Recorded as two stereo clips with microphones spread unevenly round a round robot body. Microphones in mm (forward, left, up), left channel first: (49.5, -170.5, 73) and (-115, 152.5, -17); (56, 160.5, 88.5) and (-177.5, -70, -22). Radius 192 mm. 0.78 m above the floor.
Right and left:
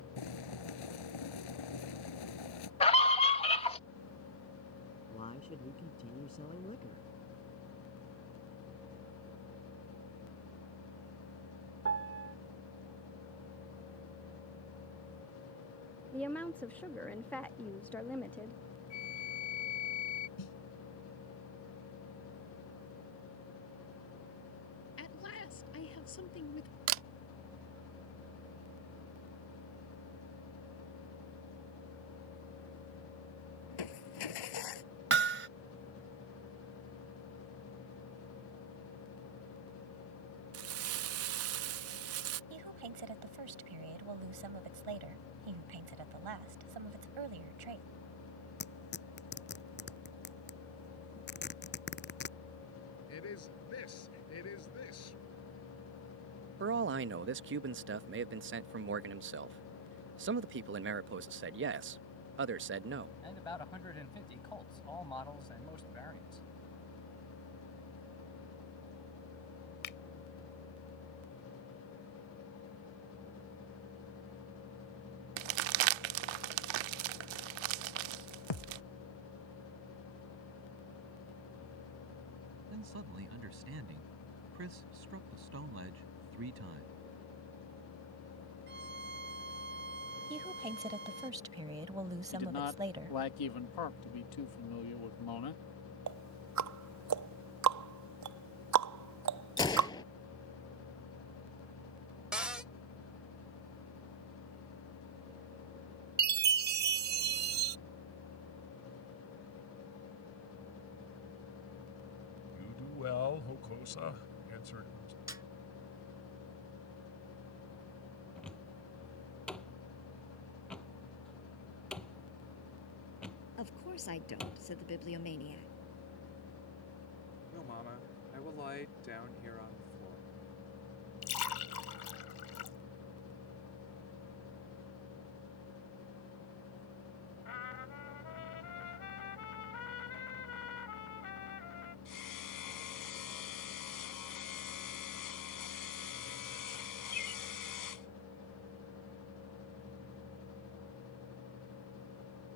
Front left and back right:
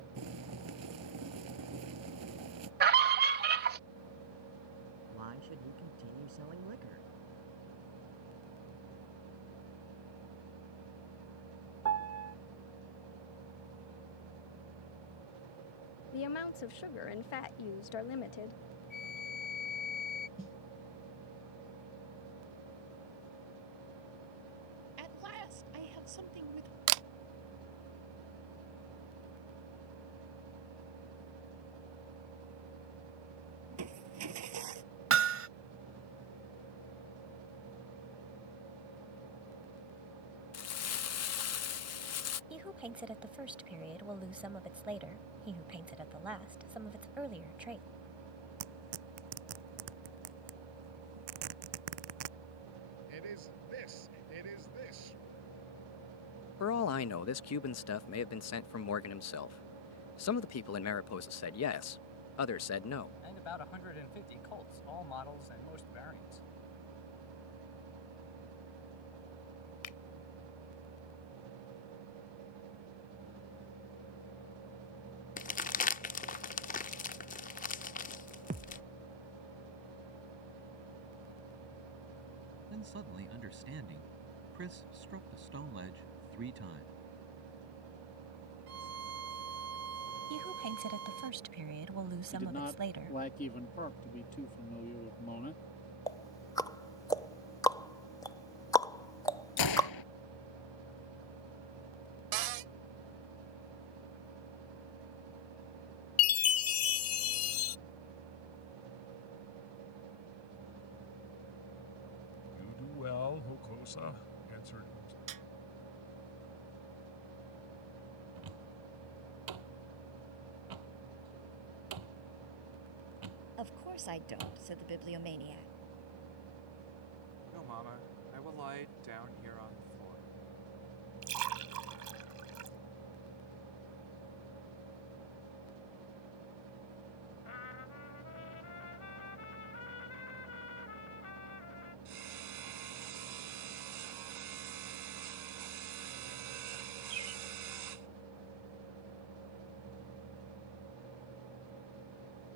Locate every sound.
0.2 s boiling: 85° right
2.8 s a scream: 145° right
5.1 s a man speaking: 135° right
11.8 s a piano: 175° left
16.1 s a woman speaking: 30° left
18.9 s a flute: 5° right
20.4 s a snare drum: 45° right
25.0 s a man speaking: 120° right
26.9 s a camera shutter: straight behind
33.7 s crushing: 85° right
35.1 s hammering: 175° left
40.5 s crumpling: 100° left
42.5 s a woman speaking: 140° left
48.6 s tearing paper: 125° right
53.1 s a man speaking: 115° right
56.6 s a man speaking: 95° left
63.2 s a man speaking: 20° left
69.8 s a finger snap: 10° right
75.4 s crumpling: 95° left
78.5 s a thud: 60° right
82.7 s a man speaking: 170° left
88.7 s a violin: straight behind
90.3 s a woman speaking: 165° right
92.3 s a man speaking: 35° right
96.1 s ticking: 135° left
99.6 s a gunshot: 15° left
102.3 s a cupboard door: 155° right
106.2 s a chime: 70° left
112.5 s a man speaking: 10° right
115.3 s a snare drum: 160° right
118.4 s a cupboard door: 150° right
123.6 s a woman speaking: 115° right
127.5 s a man speaking: 130° right
131.2 s a splash: 85° right
137.4 s a trumpet: 15° right
142.1 s hammering: 100° right
147.1 s a bird: 130° right